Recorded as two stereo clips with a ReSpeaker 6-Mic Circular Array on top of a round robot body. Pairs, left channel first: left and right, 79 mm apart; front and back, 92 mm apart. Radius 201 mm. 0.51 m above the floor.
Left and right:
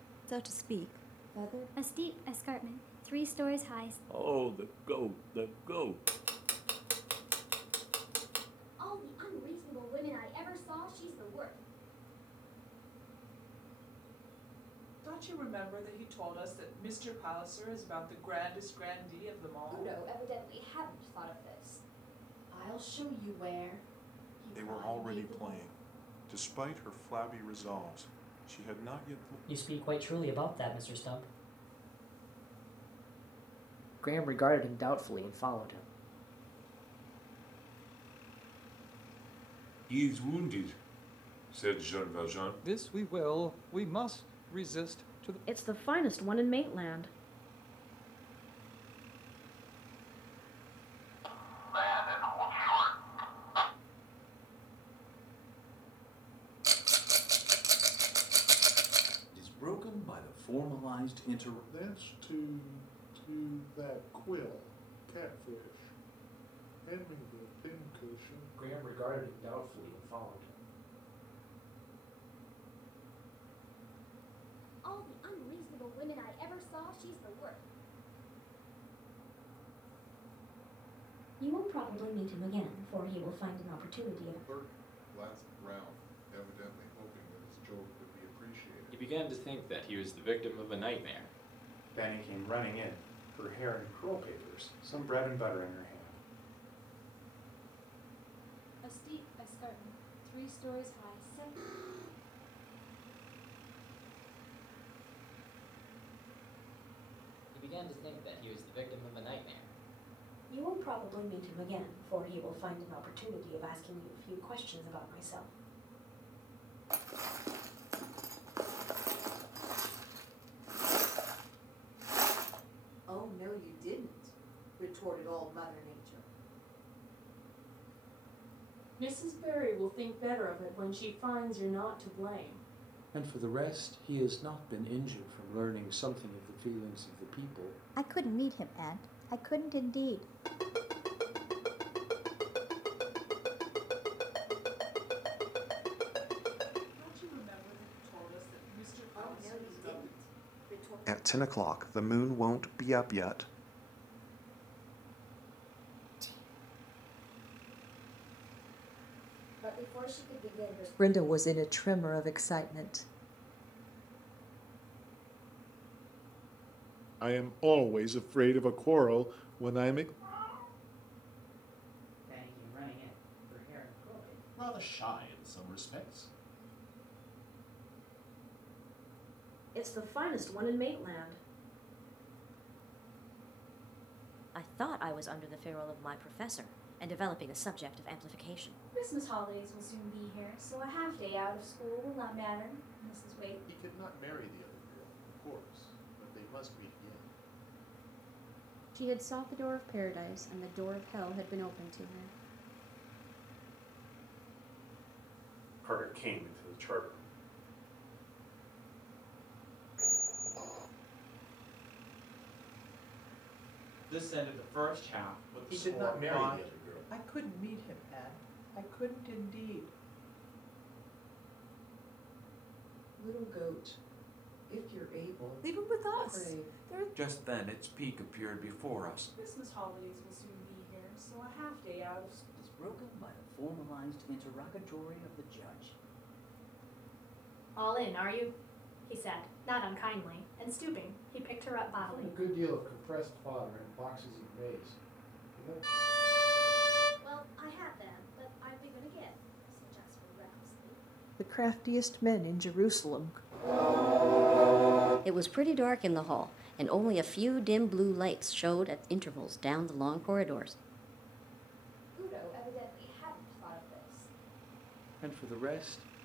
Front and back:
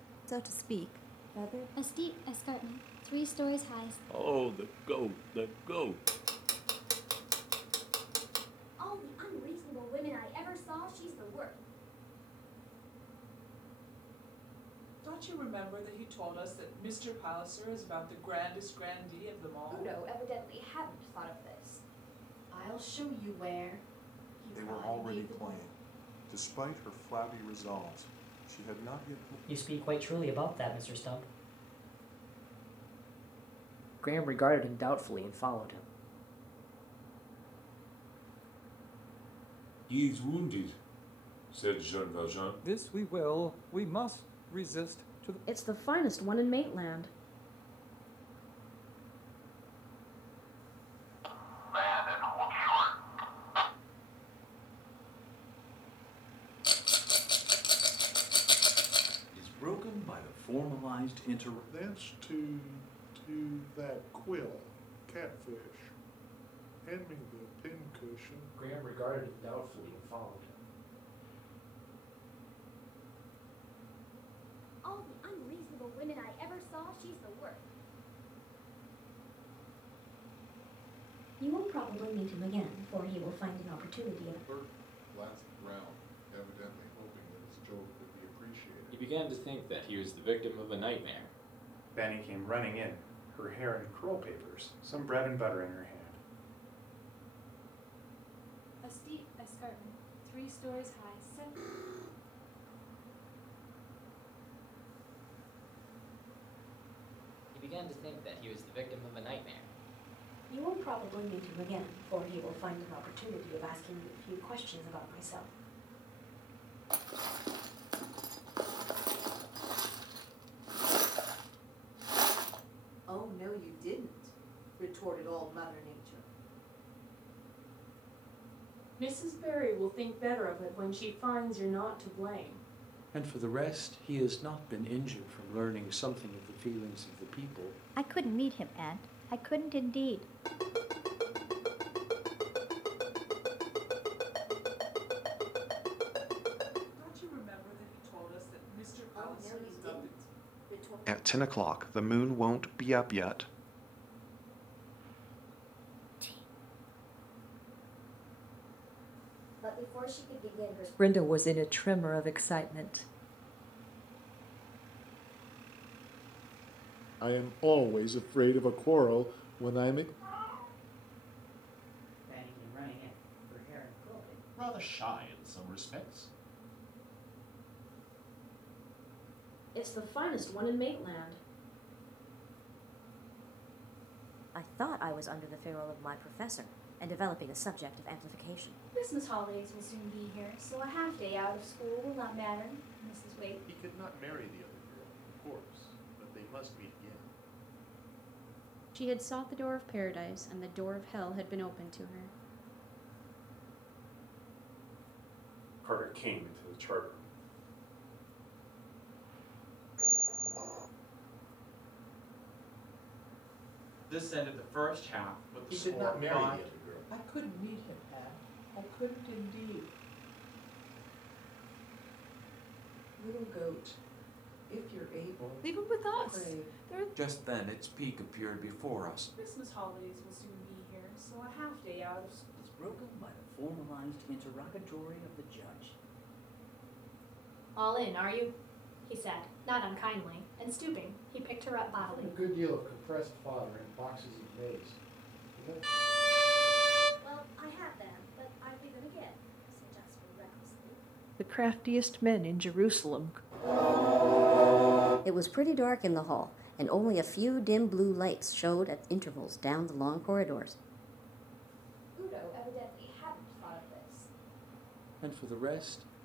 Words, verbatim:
so to speak. Feathered? A steep escarpment, three stories high. Oh, the goat, the goat. All the unreasonable women I ever saw, she's the worst. Don't you remember that he told us that Mister Palliser is about the grandest grandee of them all? Udo evidently hadn't thought of this. I'll show you where. They were already playing. Despite her flabby resolves, she had not yet... You speak quite truly about that, Mister Stump. Graham regarded him doubtfully and followed him. He is wounded, said Jean Valjean. This we will. We must resist to the... It's the finest one in Maitland. Formalized inter... That's to, to that quill, catfish. Hand me the pincushion. Graham regarded him doubtfully and followed him. All the unreasonable women I ever saw, she's the worst. You will probably meet him again, for he will find an opportunity at... Bert glanced around, evidently hoping that his joke would be appreciated. He began to think that he was the victim of a nightmare. Fanny came running in, her hair in curl papers, some bread and butter in her hand. A steep escarpment, three stories high, seven... He began to think that he was the victim of a nightmare. You will probably meet him again, for he will find an opportunity of asking me a few questions about myself. Oh, no, you didn't, retorted Old Mother Nature. Missus Barry will think better of it when she finds you're not to blame. And for the rest, he has not been injured from learning something of the feelings of the people. I couldn't meet him, Aunt. I couldn't indeed. At ten o'clock, the moon won't be up yet. But before she could begin her... Brenda was in a tremor of excitement. I am always afraid of a quarrel when I'm... Fanny came running in, her hair and curl. Rather shy in some respects. It's the finest one in Maitland. I thought I was under the ferule of my professor and developing the subject of amplification. Christmas holidays will soon be here, so a half day out of school will not matter, Missus Wade. He could not marry the other girl, of course, but they must meet again. She had sought the door of paradise, and the door of hell had been opened to her. Carter came into the chart room. This ended the first half with the He did not marry the other girl. I couldn't meet him, Pat. I couldn't indeed. Little goat, if you're able... Leave him with us. Just then, its peak appeared before us. Christmas holidays will soon be here, so a half day out of school is broken by the formalized interrogatory of the judge. All in, are you? He said, not unkindly, and stooping, he picked her up bodily. A good deal of compressed fodder in boxes of maize. Well, I have them, but I've begun again, said Jasper recklessly. The craftiest men in Jerusalem. It was pretty dark in the hall, and only a few dim blue lights showed at intervals down the long corridors. Udo evidently hadn't thought of this. And for the rest,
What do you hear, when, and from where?
0.3 s a woman speaking: 30° left, 0.7 m; by 1.7 s 110° right, 1.1 m
1.8 s a woman speaking: 25° right, 1.0 m
4.1 s a man speaking: 100° right, 0.8 m
6.1 s ticking: 150° right, 1.4 m
8.6 s a woman speaking: 115° right, 6 m
15.0 s a woman speaking: 145° right, 4 m
19.7 s a woman speaking: 105° right, 2.5 m
22.5 s a woman speaking: 105° right, 5 m
24.6 s a man speaking: 5° left, 1.5 m
29.5 s a man speaking: 80° left, 3 m
34.0 s a man speaking: 55° left, 0.9 m
39.9 s a man speaking: 10° left, 2 m
42.6 s a man speaking: 20° left, 0.7 m
45.5 s a woman speaking: 25° left, 0.8 m
51.2 s a man speaking: 105° left, 2.5 m
56.6 s a rattle: 40° right, 0.6 m
59.3 s a man speaking: 75° left, 2 m
61.7 s a man speaking: 85° left, 1.7 m
68.6 s a man speaking: 120° right, 3.5 m
74.6 s a woman speaking: 75° left, 1.9 m
81.4 s a woman speaking: 100° right, 5 m
84.5 s a man speaking: 150° right, 3.5 m
88.9 s a man speaking: 175° left, 2.5 m
92.0 s a man speaking: 115° left, 2.5 m
98.8 s a woman speaking: 70° left, 2.5 m
101.5 s cutlery clinking: 110° right, 6.5 m
107.5 s a man speaking: 90° left, 2.5 m
110.5 s a woman speaking: 125° right, 5 m
116.9 s dishes clattering: 140° right, 0.9 m
123.1 s a woman speaking: 135° right, 6.5 m
129.0 s a woman speaking: 100° right, 4 m
133.1 s a man speaking: 95° right, 1.5 m
138.0 s a woman speaking: 70° left, 0.7 m
140.4 s a ringtone: 50° left, 2 m
147.0 s a woman speaking: 125° right, 6.5 m
149.2 s a woman speaking: 155° right, 3.5 m
151.1 s a man speaking: 70° left, 0.7 m
156.2 s whispering: 115° right, 0.8 m
159.6 s a woman speaking: 130° right, 3.5 m
161.0 s a woman speaking: 65° left, 0.8 m
167.2 s a man speaking: 10° right, 0.8 m
170.2 s a cat meowing: 105° right, 3.5 m
172.3 s a man speaking: 130° right, 3 m
174.6 s a man speaking: 100° left, 3.5 m
179.8 s a woman speaking: 40° right, 1.7 m
184.6 s a woman speaking: 170° right, 0.9 m
188.9 s a woman speaking: 135° right, 5.5 m
193.7 s a man speaking: 110° left, 2 m
198.9 s a woman speaking: 95° right, 0.9 m
205.8 s a man speaking: 150° right, 3 m
210.0 s a squeak: 175° left, 0.7 m
214.1 s a woman speaking: 100° right, 5 m
215.7 s a man speaking: 145° right, 4.5 m
217.1 s a woman speaking: 35° left, 2.5 m
223.2 s a woman speaking: 120° right, 4.5 m
225.6 s a woman speaking: 70° right, 1.2 m
227.2 s a man speaking: 140° right, 1.8 m
229.4 s a woman speaking: 135° right, 4.5 m
232.5 s a man speaking: 65° left, 2 m
237.8 s a woman speaking: 145° left, 2.5 m
242.0 s a man speaking: 140° right, 3 m
245.8 s a violin: 95° left, 1.2 m
247.2 s a woman speaking: 130° right, 3.5 m
251.4 s a woman speaking: 110° left, 0.7 m
253.5 s singing: 150° right, 4 m
255.2 s a woman speaking: 15° right, 0.8 m
262.2 s a woman speaking: 145° right, 3.5 m
265.2 s a man speaking: 165° right, 1.0 m